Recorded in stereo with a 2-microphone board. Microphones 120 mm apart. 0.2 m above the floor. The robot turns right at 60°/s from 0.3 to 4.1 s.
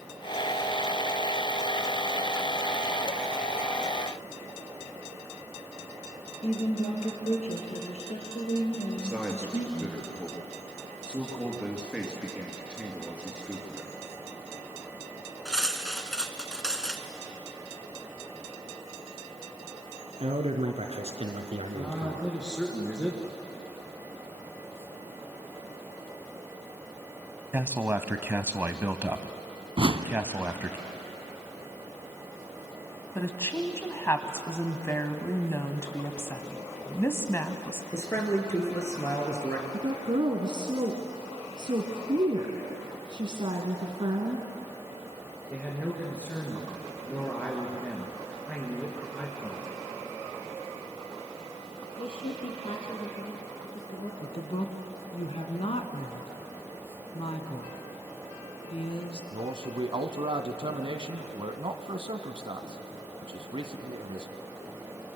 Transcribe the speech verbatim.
Even Doctor Bridget respectfully and sides of his bitter cold, so cold that his face began to tingle as he stood there. I ordered my breakfast in with the young man. Not really certain, is it? Castle after castle I built up. Castle after castle. But a change in habits was invariably known to be upsetting. Miss Mapp was... His friendly, toothless smile was directed. That girl was so... so queer, she sighed with a frown. They had no concern with her, nor I with them. I knew it, I felt it. You should be careful with the book. With the book you have not read, Michael. Is... Nor should we alter our determination were it not for a circumstance which has recently arisen.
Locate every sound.
6.4 s a woman speaking: 65° left (ahead or behind), 4.5 m
9.0 s a man speaking: 10° right (ahead or behind), 3 m
15.4 s cutlery clinking: 5° left (ahead or behind), 1.4 m
20.2 s a man speaking: 55° right (ahead or behind), 2.5 m
21.7 s a man speaking: 5° left (ahead or behind), 3.5 m
27.5 s a man speaking: 15° right (ahead or behind), 1.0 m
29.8 s a whoosh: 45° right (ahead or behind), 1.2 m
33.1 s a woman speaking: 20° left (ahead or behind), 1.4 m
37.9 s a man speaking: 20° left (ahead or behind), 4 m
39.7 s a woman speaking: 45° right (ahead or behind), 2 m
45.5 s a man speaking: 10° left (ahead or behind), 4 m
52.0 s a woman speaking: 55° left (ahead or behind), 2 m
54.2 s a woman speaking: 55° left (ahead or behind), 2 m
59.3 s a man speaking: 45° right (ahead or behind), 1.3 m